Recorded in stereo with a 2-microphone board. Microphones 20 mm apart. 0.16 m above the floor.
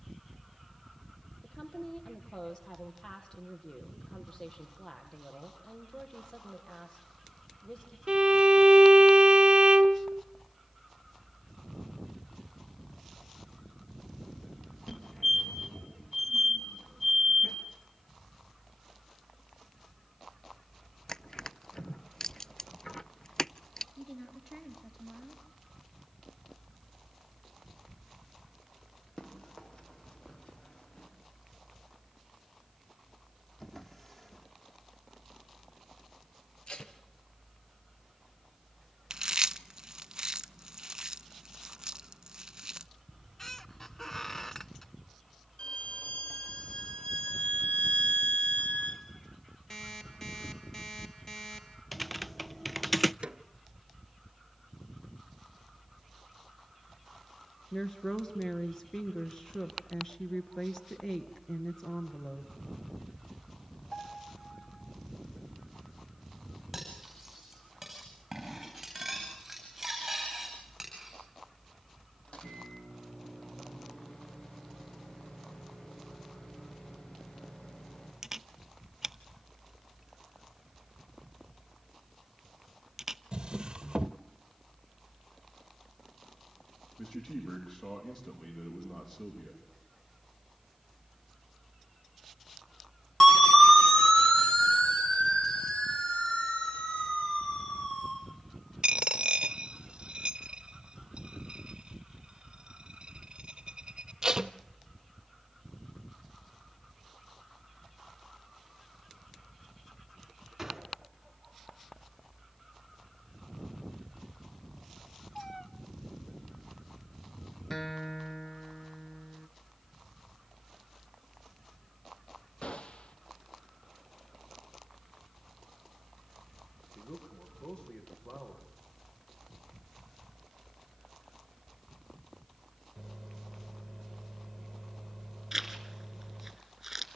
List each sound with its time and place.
1.4 s a woman speaking: 40° left (ahead or behind), 4.5 m
8.1 s a violin: 50° right (ahead or behind), 0.8 m
14.9 s a fire alarm: 20° left (ahead or behind), 5 m
21.1 s crushing: 30° left (ahead or behind), 0.5 m
24.0 s a woman speaking: centre (ahead or behind), 3.5 m
29.2 s running footsteps: 45° left (ahead or behind), 4.5 m; by 31.1 s 60° left (ahead or behind), 4.5 m
33.6 s a drawer: 15° left (ahead or behind), 3 m
36.7 s tape being pulled: 55° left (ahead or behind), 2 m
39.1 s chewing: 35° right (ahead or behind), 0.5 m
43.1 s a squeak: 20° left (ahead or behind), 0.5 m
45.6 s a violin: 75° left (ahead or behind), 2.5 m
49.7 s an alarm clock: 30° left (ahead or behind), 3 m
51.9 s typing on a keyboard: centre (ahead or behind), 0.5 m
53.2 s a snare drum: 60° right (ahead or behind), 0.6 m
57.7 s a woman speaking: 30° left (ahead or behind), 3 m
63.9 s a piano: 50° left (ahead or behind), 7 m
66.7 s cutlery clinking: 10° right (ahead or behind), 9.5 m
72.3 s a microwave: 70° left (ahead or behind), 6.5 m
78.2 s a camera shutter: 20° right (ahead or behind), 0.8 m
83.3 s a drawer: 45° right (ahead or behind), 1.0 m
87.0 s a man speaking: 20° left (ahead or behind), 7.5 m
93.2 s a siren: 25° left (ahead or behind), 2.5 m; by 98.1 s 55° left (ahead or behind), 8.5 m
98.8 s a dropped coin: 60° right (ahead or behind), 0.9 m
104.2 s tape being pulled: 35° right (ahead or behind), 0.8 m
110.6 s a gunshot: 15° right (ahead or behind), 2.0 m
115.3 s a cat meowing: 20° left (ahead or behind), 1.3 m
117.7 s a guitar: 15° left (ahead or behind), 1.0 m
122.6 s a gunshot: 70° left (ahead or behind), 0.9 m
126.9 s a man speaking: 55° left (ahead or behind), 7 m
132.9 s a microwave: centre (ahead or behind), 2.5 m
135.5 s a zipper: 15° right (ahead or behind), 2.5 m